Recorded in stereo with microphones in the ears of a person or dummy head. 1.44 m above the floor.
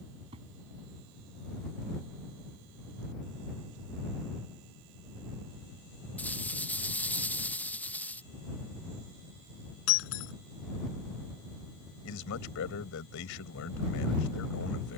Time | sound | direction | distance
0.3 | a thud | 30° right (ahead or behind) | ?
6.2 | a rattle | 5° left (ahead or behind) | ?
9.9 | breaking glass | 80° left | ?
12.0 | a man speaking | 70° left (ahead or behind) | ?